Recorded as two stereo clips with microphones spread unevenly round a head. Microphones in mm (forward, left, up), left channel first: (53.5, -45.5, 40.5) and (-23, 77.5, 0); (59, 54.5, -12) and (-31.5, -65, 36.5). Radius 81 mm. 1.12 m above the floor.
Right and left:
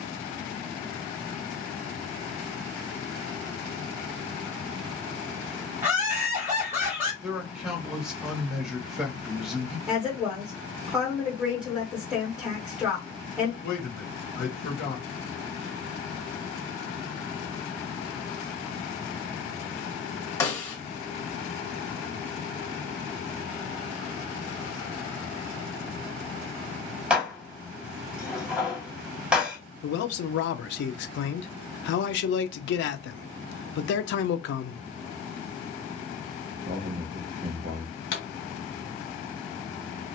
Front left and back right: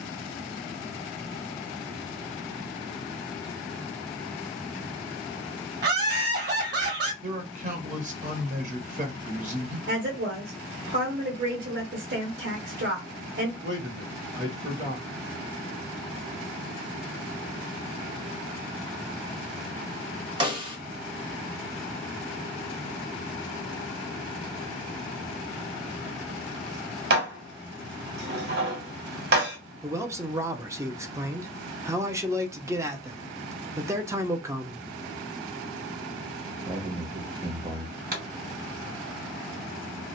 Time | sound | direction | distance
5.8 | laughter | 165° right | 1.1 m
7.2 | a man speaking | 175° right | 0.8 m
9.9 | a woman speaking | 165° right | 1.0 m
13.6 | a man speaking | 65° right | 1.2 m
20.4 | a snare drum | 110° right | 1.1 m
27.1 | dishes clattering | 150° right | 1.1 m
29.8 | a man speaking | 50° right | 0.5 m
36.6 | a man speaking | 165° left | 0.5 m
38.1 | a pop | 95° right | 1.9 m